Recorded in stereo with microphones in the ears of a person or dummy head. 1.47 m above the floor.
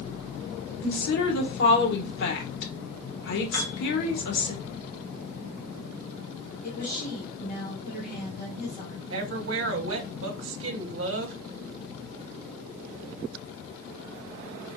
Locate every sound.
0.8 s a woman speaking: 60° left (ahead or behind), 1.4 m
3.5 s a piano: 70° left (ahead or behind), 3.5 m
6.6 s a woman speaking: 50° left (ahead or behind), 1.0 m
9.1 s a woman speaking: 60° right (ahead or behind), 0.6 m